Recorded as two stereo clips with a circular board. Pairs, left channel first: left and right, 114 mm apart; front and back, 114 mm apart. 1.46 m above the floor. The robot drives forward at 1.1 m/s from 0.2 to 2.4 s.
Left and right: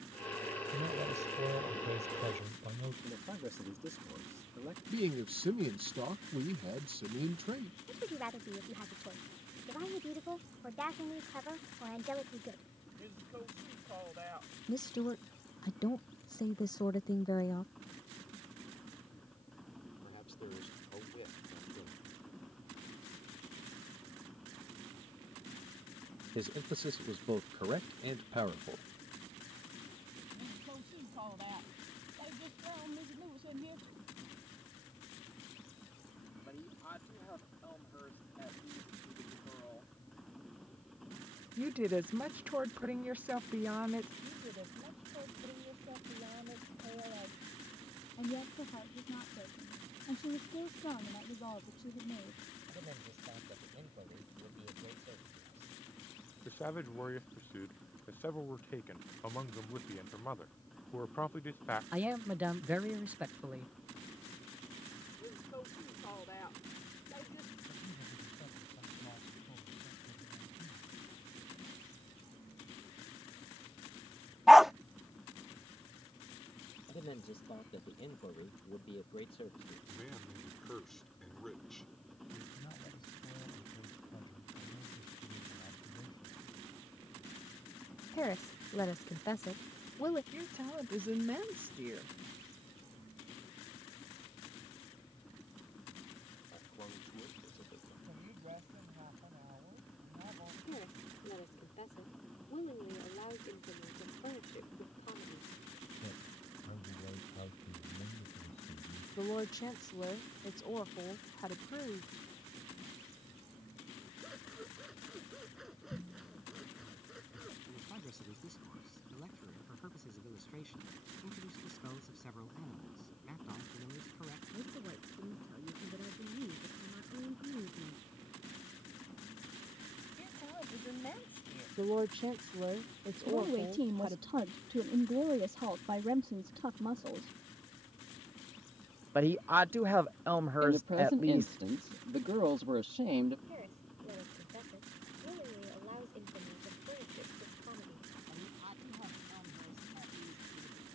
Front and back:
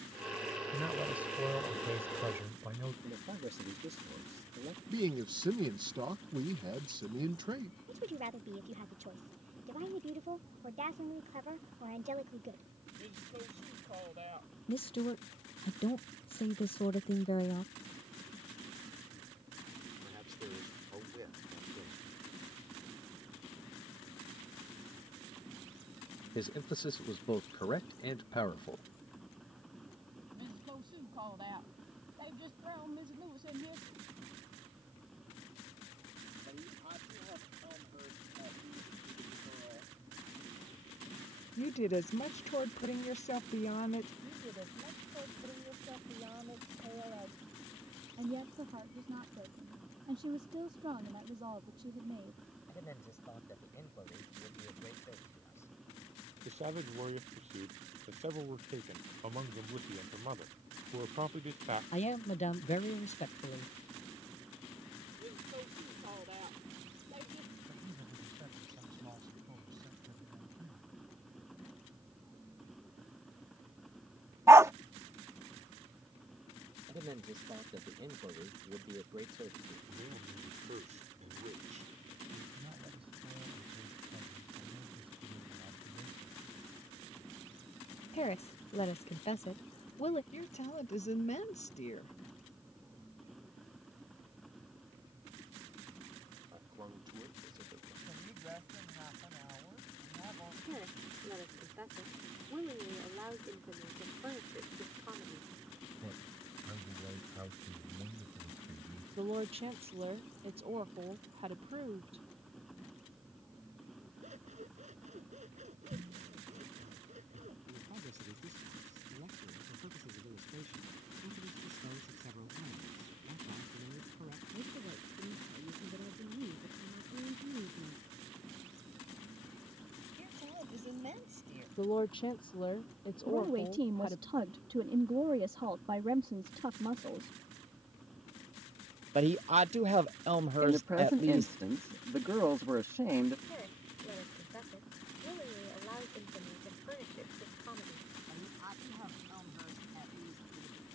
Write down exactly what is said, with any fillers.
Do not let us spoil our growth prevalent by no... In the progress of the discourse, collect... Being of simian stock, we had simian trait. Which would you rather be if you had the choice? Divinely beautiful, or dazzlingly clever, or angelically good? Big Coach is called out. Miss Stewart, I don't say this sort of thing very often. Perhaps there is a whiff of guilt. His emphasis was both correct and powerful. Mister Tosu called out. They've just thrown Missus Lewis in here. But he ought to have told her that he was the girl. You did as much toward putting yourself beyond it. You did as much toward putting yourself beyond its pale edge. And yet her heart was not broken, and she was still strong in that resolve that she had made. Other men just thought that the inquiry would be a great service to us. The savage warriors pursued, and several were taken, among them Lissy and her mother, who were promptly dispatched. I am, madame, very respectfully. Miss Tosu called out. They just... But he had intercepted some small supporters sent from the Nineteen. Other men just thought that the inquiry would be a great service to us. A man named Curse and Rich. Please do not let us spoil our growth prevalent by no disagreeable observations. Paris, let us confess it, will it... Your talent is immense, dear. I've clung to it as if it was... Can you rest in half an hour? I have all... Paris, let us confess it, willingly allows infamy to furnish it with comedy. What are the way out of wonderful occasions? The Lord Chancellor, its oracle, had approved. In the progress of his discourse, the lecturer, for purposes of illustration, introduced the skulls of several animals, wrapped off in the most correct... Mister White didn't tell you so that I can use it for my own amusement. Your talent is immense, dear. The Lord Chancellor, its oracle... The runaway team was tugged to an inglorious halt by Remsen's tough muscles. But he ought to have Elmhurst. In the present instance, the girls were ashamed. Paris, let us confess it, willingly allows infamy to furnish it with comedy. But he ought to have Elmhurst at least be the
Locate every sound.
0.7 s a man speaking: 100° right; by 2.9 s 110° right
3.0 s a man speaking: 155° right
4.9 s a man speaking: 130° right
7.9 s a woman speaking: 170° right
13.0 s a woman speaking: 160° right
14.7 s a woman speaking: 35° left
20.0 s a man speaking: 125° left
26.4 s a man speaking: 50° right
30.4 s a woman speaking: 130° right
36.5 s a woman speaking: 165° left
41.6 s a woman speaking: 15° right
44.2 s a woman speaking: 120° right
48.2 s a woman speaking: 135° left
52.7 s a man speaking: 70° right
56.5 s a man speaking: 165° left
61.9 s a man speaking: 15° right
65.2 s a woman speaking: 155° left
67.7 s a man speaking: 125° left
74.5 s a dog barking: 175° right
76.9 s a man speaking: 130° left
79.9 s a man speaking: 175° left
82.5 s a man speaking: 140° left
88.1 s a woman speaking: 25° left
90.3 s a woman speaking: 15° right
96.5 s a man speaking: 130° left
98.0 s a woman speaking: 100° right
100.6 s a woman speaking: 105° left
106.0 s a man speaking: 105° left
109.2 s a woman speaking: 145° left
114.2 s scissors: 175° right
117.7 s a man speaking: 175° left
124.5 s a woman speaking: 155° right
130.2 s a woman speaking: 165° left
131.8 s a woman speaking: 45° right
133.3 s a woman speaking: 135° right
139.2 s a woman speaking: 160° right
140.6 s a woman speaking: 115° right
143.5 s a woman speaking: 80° right
148.3 s a woman speaking: 120° right